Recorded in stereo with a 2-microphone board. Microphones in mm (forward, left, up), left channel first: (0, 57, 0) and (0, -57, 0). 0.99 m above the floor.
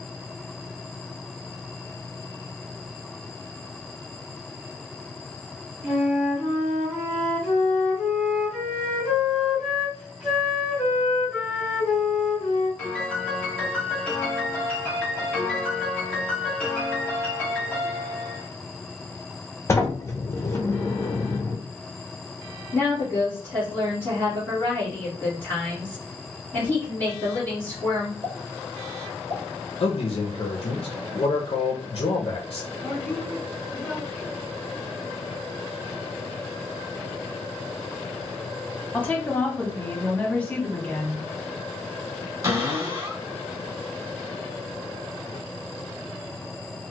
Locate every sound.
5.8 s a flute: 5° left (ahead or behind), 2 m
12.8 s a piano: 10° left (ahead or behind), 1.6 m
19.7 s a sliding door: 25° left (ahead or behind), 0.7 m
22.7 s a woman speaking: 20° left (ahead or behind), 2.0 m
28.2 s a pop: 55° right (ahead or behind), 1.3 m
29.8 s a man speaking: 50° left (ahead or behind), 0.6 m
32.8 s a woman speaking: 20° left (ahead or behind), 1.3 m
38.9 s a woman speaking: 15° left (ahead or behind), 1.2 m
42.4 s a cupboard door: 30° right (ahead or behind), 1.5 m